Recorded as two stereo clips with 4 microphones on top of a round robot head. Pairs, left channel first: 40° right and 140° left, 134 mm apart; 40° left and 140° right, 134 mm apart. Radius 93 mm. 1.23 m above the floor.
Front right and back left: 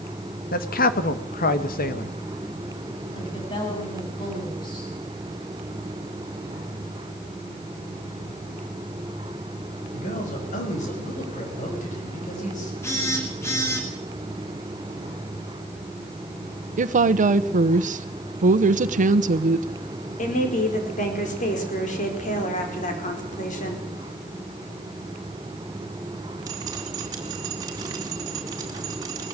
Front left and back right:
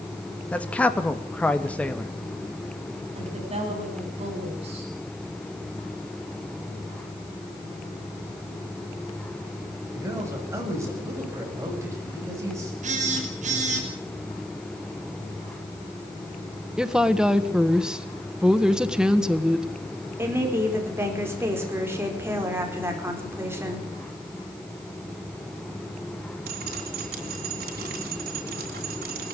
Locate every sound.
0.5 s a man speaking: 45° right, 1.8 m
3.1 s a woman speaking: 95° right, 9 m
9.9 s a man speaking: 70° right, 6.5 m
12.8 s a phone buzzing: 110° right, 5 m
16.8 s a woman speaking: 135° left, 1.2 m
20.2 s a woman speaking: 70° right, 4.5 m
26.5 s dripping: 150° right, 3 m